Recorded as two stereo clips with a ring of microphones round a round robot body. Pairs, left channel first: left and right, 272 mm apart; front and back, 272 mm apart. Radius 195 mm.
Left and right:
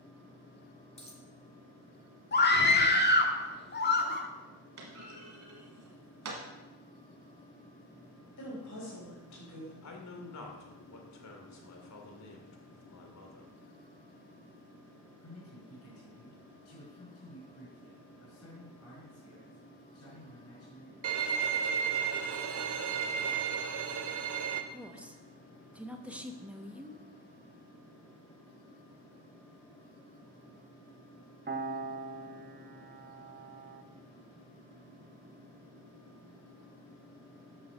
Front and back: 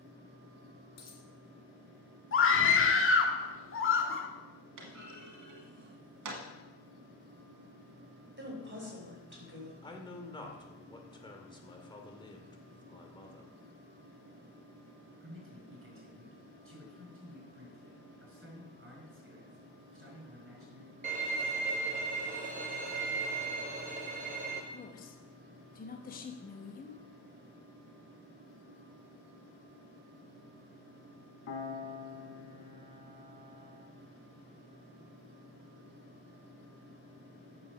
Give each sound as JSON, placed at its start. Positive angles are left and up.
{"t": 1.0, "sound": "a dropped coin", "azimuth_deg": 20, "distance_m": 2.5}
{"t": 2.3, "sound": "a scream", "azimuth_deg": 40, "distance_m": 1.9}
{"t": 4.8, "sound": "a clunk", "azimuth_deg": -140, "distance_m": 1.3}
{"t": 8.4, "sound": "a woman speaking", "azimuth_deg": 135, "distance_m": 3.5}
{"t": 9.8, "sound": "a man speaking", "azimuth_deg": 75, "distance_m": 2.0}
{"t": 15.2, "sound": "a man speaking", "azimuth_deg": 140, "distance_m": 5.0}
{"t": 21.0, "sound": "a violin", "azimuth_deg": -115, "distance_m": 0.5}
{"t": 24.7, "sound": "a woman speaking", "azimuth_deg": -10, "distance_m": 1.1}
{"t": 31.5, "sound": "a piano", "azimuth_deg": -45, "distance_m": 0.8}